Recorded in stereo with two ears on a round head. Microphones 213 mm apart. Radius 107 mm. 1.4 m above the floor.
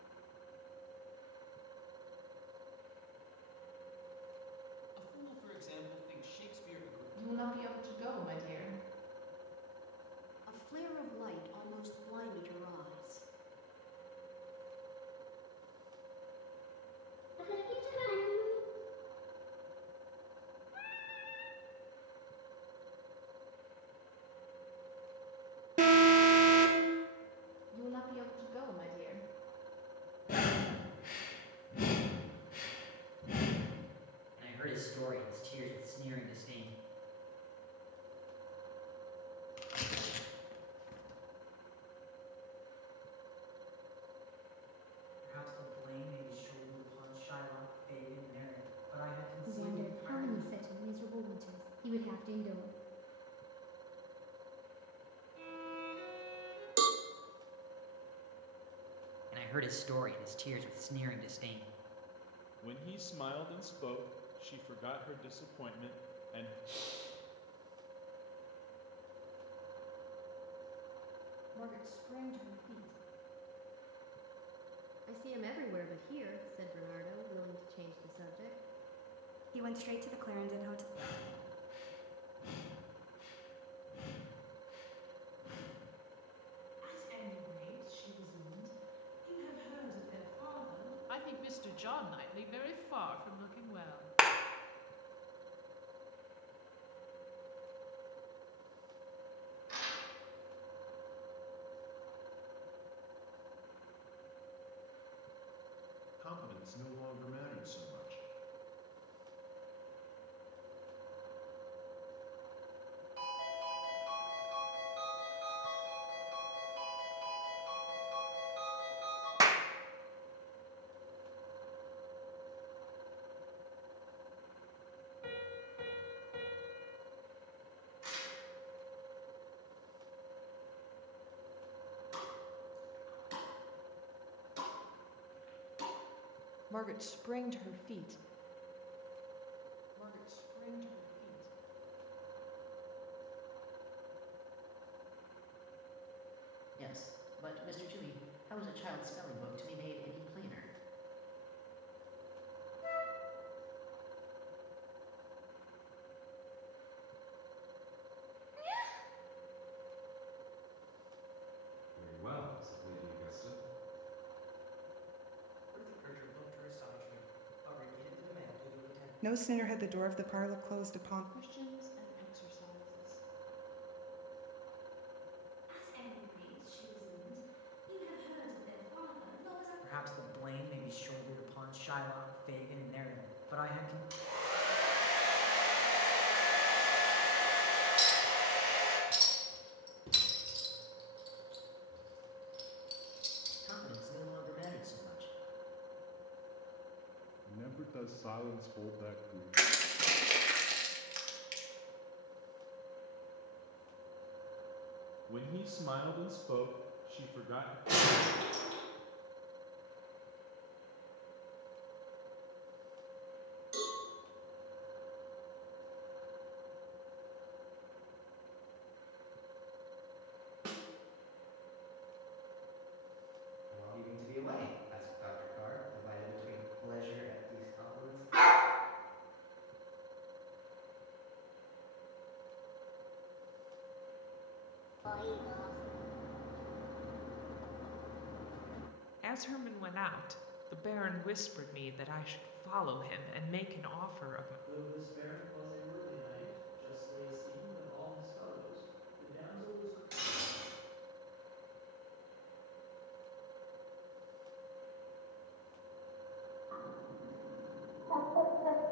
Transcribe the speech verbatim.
A fool, for example, thinks Shakespeare agreed. You will not be able to go, my dear. A flare of light almost blinded her eyes. You will not be able to go, my dear. And I heard his story, his tears with sneering disdain. Perhaps the blame may be shouldered upon Shylock, Fagin, and Aaron, but I had conceived I wondered how many such miserable winters he would have to endure. And I heard his story and his tears with sneering disdain. When he smiled and spoke, she forgot her disappointment and Margaret sprang to her feet. I see him everywhere but here, said Bernardo, willing to change the subject. He went straight to the Clarendon Hotel. At any rate, she resumed, you have heard of their father. I think Mister John Knightley very far from looking well. Competence no longer mattered so much. Margaret sprang to her feet. Margaret sprang to her feet. Yes, but Mister Toohey, how is a child's spelling book to be made any plainer? Very well, said Lady Augusta. Bertha Kircher looked her astonishment, but repeated the demand to the lieutenant. No sooner had the door of the parlor closed upon Christians and exercises. At any rate, she resumed, you have heard of their father, nor was I... Perhaps the blame may be shouldered upon Shylock, Fagin, and Aaron, but I had con... Competence no longer mattered so much. Never does silence hold that truth. When he smiled and spoke, she forgot her... How long are you going to be away? Asked Doctor Carr, divided between pleasure at these compliments. As Herman went out, the Baron whispered me that I should follow him and make an offer of... Though this Baron was a worthy knight, justly esteemed of all his fellows, the damsel was...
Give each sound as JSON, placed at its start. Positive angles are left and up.
{"t": 5.0, "sound": "a man speaking", "side_deg": 80, "distance_m": 1.5}
{"t": 7.2, "sound": "a woman speaking", "side_deg": -40, "distance_m": 1.8}
{"t": 10.5, "sound": "a woman speaking", "side_deg": 70, "distance_m": 1.6}
{"t": 17.4, "sound": "singing", "side_deg": 30, "distance_m": 2.5}
{"t": 20.7, "sound": "singing", "side_deg": 70, "distance_m": 0.8}
{"t": 25.8, "sound": "an alarm", "side_deg": -35, "distance_m": 1.1}
{"t": 27.7, "sound": "a woman speaking", "side_deg": 10, "distance_m": 1.2}
{"t": 30.3, "sound": "breathing", "side_deg": 35, "distance_m": 0.8}
{"t": 34.4, "sound": "a man speaking", "side_deg": -90, "distance_m": 5.5}
{"t": 39.6, "sound": "tearing paper", "side_deg": 35, "distance_m": 0.8}
{"t": 45.2, "sound": "a man speaking", "side_deg": -75, "distance_m": 5.0}
{"t": 49.5, "sound": "a woman speaking", "side_deg": -40, "distance_m": 0.7}
{"t": 55.4, "sound": "a violin", "side_deg": -45, "distance_m": 1.5}
{"t": 56.8, "sound": "a cowbell", "side_deg": -60, "distance_m": 0.6}
{"t": 59.3, "sound": "a man speaking", "side_deg": -70, "distance_m": 0.7}
{"t": 62.6, "sound": "a man speaking", "side_deg": 25, "distance_m": 0.7}
{"t": 66.7, "sound": "breathing", "side_deg": -65, "distance_m": 4.0}
{"t": 71.5, "sound": "a woman speaking", "side_deg": 5, "distance_m": 1.8}
{"t": 75.1, "sound": "a woman speaking", "side_deg": -45, "distance_m": 0.5}
{"t": 79.5, "sound": "a woman speaking", "side_deg": -55, "distance_m": 0.8}
{"t": 81.0, "sound": "breathing", "side_deg": 70, "distance_m": 0.5}
{"t": 86.8, "sound": "a woman speaking", "side_deg": -85, "distance_m": 5.0}
{"t": 91.1, "sound": "a woman speaking", "side_deg": 60, "distance_m": 0.9}
{"t": 94.2, "sound": "a clap", "side_deg": -5, "distance_m": 0.7}
{"t": 99.7, "sound": "crumpling", "side_deg": -45, "distance_m": 4.0}
{"t": 106.2, "sound": "a man speaking", "side_deg": 80, "distance_m": 1.8}
{"t": 113.2, "sound": "a ringtone", "side_deg": -55, "distance_m": 5.0}
{"t": 119.4, "sound": "a clap", "side_deg": -15, "distance_m": 0.5}
{"t": 125.2, "sound": "a piano", "side_deg": -80, "distance_m": 2.0}
{"t": 128.0, "sound": "crumpling", "side_deg": -85, "distance_m": 3.5}
{"t": 132.1, "sound": "a pop", "side_deg": -70, "distance_m": 4.0}
{"t": 136.7, "sound": "a woman speaking", "side_deg": 0, "distance_m": 0.8}
{"t": 140.0, "sound": "a woman speaking", "side_deg": 80, "distance_m": 1.6}
{"t": 146.8, "sound": "a man speaking", "side_deg": 5, "distance_m": 1.7}
{"t": 152.8, "sound": "a flute", "side_deg": 40, "distance_m": 2.5}
{"t": 158.6, "sound": "a gasp", "side_deg": -10, "distance_m": 0.6}
{"t": 162.0, "sound": "a man speaking", "side_deg": -85, "distance_m": 2.5}
{"t": 165.7, "sound": "a man speaking", "side_deg": -80, "distance_m": 3.0}
{"t": 169.2, "sound": "a woman speaking", "side_deg": -30, "distance_m": 0.5}
{"t": 171.3, "sound": "a woman speaking", "side_deg": 35, "distance_m": 1.1}
{"t": 175.7, "sound": "a woman speaking", "side_deg": -80, "distance_m": 4.0}
{"t": 179.8, "sound": "a man speaking", "side_deg": 60, "distance_m": 1.5}
{"t": 184.1, "sound": "a hair dryer", "side_deg": -60, "distance_m": 4.5}
{"t": 188.0, "sound": "a clink", "side_deg": -25, "distance_m": 1.5}
{"t": 193.6, "sound": "a man speaking", "side_deg": 30, "distance_m": 1.7}
{"t": 197.5, "sound": "a man speaking", "side_deg": 10, "distance_m": 0.8}
{"t": 199.5, "sound": "crushing", "side_deg": -35, "distance_m": 1.1}
{"t": 205.3, "sound": "a man speaking", "side_deg": -60, "distance_m": 0.7}
{"t": 207.9, "sound": "a gunshot", "side_deg": -65, "distance_m": 4.0}
{"t": 213.7, "sound": "a cowbell", "side_deg": -70, "distance_m": 2.5}
{"t": 220.7, "sound": "a snare drum", "side_deg": -65, "distance_m": 1.1}
{"t": 223.7, "sound": "a man speaking", "side_deg": -75, "distance_m": 3.5}
{"t": 228.3, "sound": "a dog barking", "side_deg": -55, "distance_m": 4.5}
{"t": 235.1, "sound": "a toilet flushing", "side_deg": 20, "distance_m": 0.6}
{"t": 239.2, "sound": "a woman speaking", "side_deg": 60, "distance_m": 0.7}
{"t": 244.7, "sound": "a man speaking", "side_deg": -75, "distance_m": 3.0}
{"t": 250.1, "sound": "breaking glass", "side_deg": -45, "distance_m": 4.0}
{"t": 256.7, "sound": "a bird", "side_deg": -85, "distance_m": 1.7}